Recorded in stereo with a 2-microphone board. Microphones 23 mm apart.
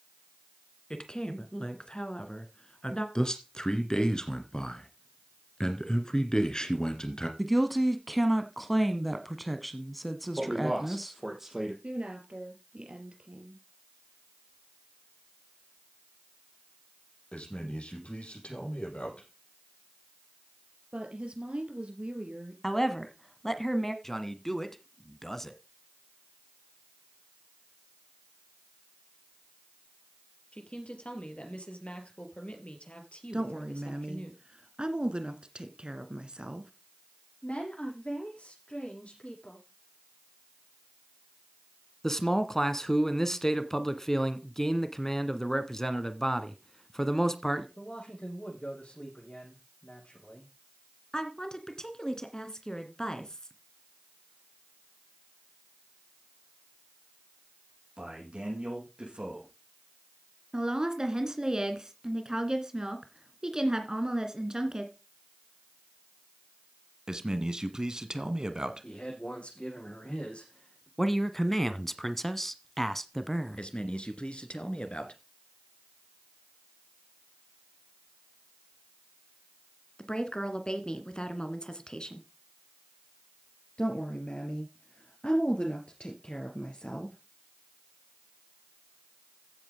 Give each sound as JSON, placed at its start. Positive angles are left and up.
{"t": 0.9, "sound": "a woman speaking", "side_deg": 40, "distance_m": 2.5}
{"t": 3.1, "sound": "a man speaking", "side_deg": 30, "distance_m": 2.0}
{"t": 7.4, "sound": "a woman speaking", "side_deg": 5, "distance_m": 1.0}
{"t": 10.4, "sound": "a man speaking", "side_deg": -10, "distance_m": 5.0}
{"t": 11.8, "sound": "a woman speaking", "side_deg": -60, "distance_m": 4.0}
{"t": 17.3, "sound": "a man speaking", "side_deg": 75, "distance_m": 6.0}
{"t": 20.9, "sound": "a woman speaking", "side_deg": -60, "distance_m": 3.5}
{"t": 22.6, "sound": "a woman speaking", "side_deg": 15, "distance_m": 1.6}
{"t": 24.0, "sound": "a man speaking", "side_deg": 20, "distance_m": 1.5}
{"t": 30.5, "sound": "a woman speaking", "side_deg": 70, "distance_m": 4.0}
{"t": 33.3, "sound": "a woman speaking", "side_deg": -50, "distance_m": 1.9}
{"t": 37.4, "sound": "a woman speaking", "side_deg": 75, "distance_m": 8.0}
{"t": 42.0, "sound": "a man speaking", "side_deg": 15, "distance_m": 1.6}
{"t": 47.8, "sound": "a man speaking", "side_deg": 70, "distance_m": 7.5}
{"t": 51.1, "sound": "a woman speaking", "side_deg": 30, "distance_m": 2.5}
{"t": 58.0, "sound": "a man speaking", "side_deg": -55, "distance_m": 7.0}
{"t": 60.5, "sound": "a woman speaking", "side_deg": -30, "distance_m": 2.0}
{"t": 67.1, "sound": "a man speaking", "side_deg": -35, "distance_m": 1.5}
{"t": 68.8, "sound": "a man speaking", "side_deg": 65, "distance_m": 7.0}
{"t": 71.0, "sound": "a woman speaking", "side_deg": 10, "distance_m": 1.2}
{"t": 73.6, "sound": "a man speaking", "side_deg": 55, "distance_m": 2.5}
{"t": 80.0, "sound": "a woman speaking", "side_deg": 45, "distance_m": 2.0}
{"t": 83.8, "sound": "a woman speaking", "side_deg": 60, "distance_m": 3.0}